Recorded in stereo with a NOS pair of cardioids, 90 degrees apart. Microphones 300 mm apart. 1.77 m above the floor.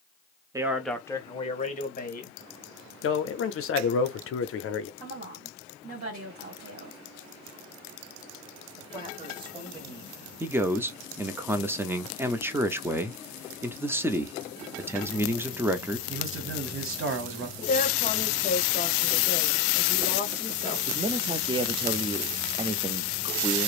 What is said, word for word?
They are, Doctor, and we are ready to obey you. No, it runs beside the road for two or three hundred years. Come along. Nobody will tell tales. He goes, in a condescending, amateurish way, into the city, attends meetings of directors. He must have known that his star was ruffled. Thereupon his face darkened again, as he lost himself. Did Minnetonka ever tell you anything queer?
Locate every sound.
0.5 s a man speaking: 10° right, 0.8 m; by 2.4 s 35° left, 1.5 m
3.0 s a man speaking: 45° left, 0.6 m
5.0 s a woman speaking: 30° right, 1.4 m
8.8 s a man speaking: 15° right, 1.6 m
10.4 s a man speaking: 10° right, 0.7 m
16.1 s a man speaking: 45° right, 1.1 m
17.6 s a woman speaking: 25° left, 1.2 m
20.9 s a man speaking: 15° right, 0.6 m